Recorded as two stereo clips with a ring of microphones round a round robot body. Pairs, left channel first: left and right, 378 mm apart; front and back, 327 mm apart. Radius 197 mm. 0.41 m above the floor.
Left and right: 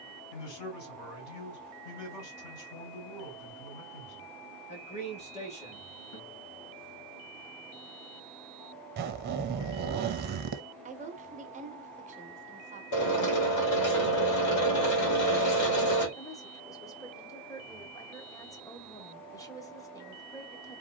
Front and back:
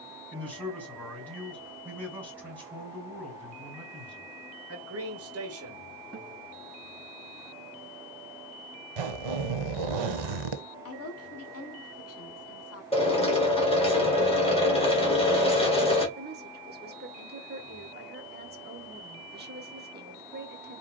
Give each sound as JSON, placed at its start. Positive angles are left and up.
{"t": 0.3, "sound": "a man speaking", "azimuth_deg": 85, "distance_m": 4.0}
{"t": 4.7, "sound": "a man speaking", "azimuth_deg": 155, "distance_m": 1.4}
{"t": 6.1, "sound": "a guitar", "azimuth_deg": 85, "distance_m": 3.5}
{"t": 9.0, "sound": "a zipper", "azimuth_deg": -155, "distance_m": 0.5}
{"t": 10.8, "sound": "a woman speaking", "azimuth_deg": -25, "distance_m": 1.1}
{"t": 12.9, "sound": "a drill", "azimuth_deg": 70, "distance_m": 2.0}
{"t": 16.2, "sound": "a woman speaking", "azimuth_deg": 165, "distance_m": 1.1}